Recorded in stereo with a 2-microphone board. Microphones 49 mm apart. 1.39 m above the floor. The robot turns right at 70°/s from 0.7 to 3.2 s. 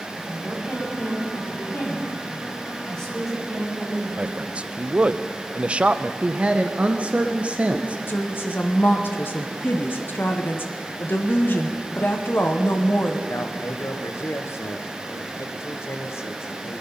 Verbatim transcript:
My friends, he would. And the shopman, he had an uncertain sense. This is a monstrous and hideous extravagance, a delusion, but after all, no more than that.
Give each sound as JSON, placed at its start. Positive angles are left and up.
{"t": 0.1, "sound": "a woman speaking", "azimuth_deg": 5, "distance_m": 5.0}
{"t": 4.2, "sound": "a man speaking", "side_deg": -25, "distance_m": 0.5}
{"t": 6.2, "sound": "a woman speaking", "side_deg": -30, "distance_m": 0.8}
{"t": 8.1, "sound": "a woman speaking", "side_deg": 45, "distance_m": 1.0}
{"t": 13.3, "sound": "a man speaking", "side_deg": 70, "distance_m": 1.1}